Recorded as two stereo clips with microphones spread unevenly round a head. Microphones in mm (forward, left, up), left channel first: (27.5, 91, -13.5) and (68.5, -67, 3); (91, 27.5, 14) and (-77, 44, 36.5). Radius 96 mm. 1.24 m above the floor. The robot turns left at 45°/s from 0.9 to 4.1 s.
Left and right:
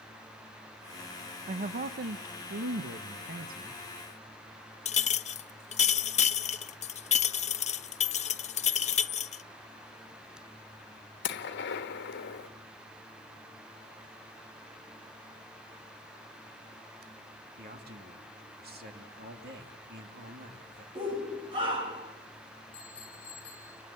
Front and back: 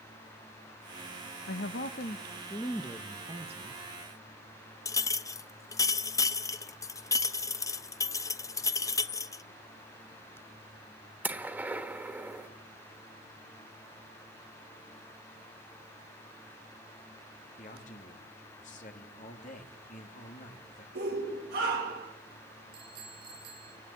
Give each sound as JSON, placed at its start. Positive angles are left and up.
{"t": 1.5, "sound": "a man speaking", "azimuth_deg": -30, "distance_m": 0.9}
{"t": 4.8, "sound": "a clink", "azimuth_deg": 70, "distance_m": 0.6}
{"t": 11.2, "sound": "a gunshot", "azimuth_deg": 95, "distance_m": 1.4}
{"t": 17.6, "sound": "a man speaking", "azimuth_deg": -50, "distance_m": 3.0}
{"t": 20.9, "sound": "a shout", "azimuth_deg": -145, "distance_m": 2.5}
{"t": 22.7, "sound": "a bicycle bell", "azimuth_deg": -170, "distance_m": 9.0}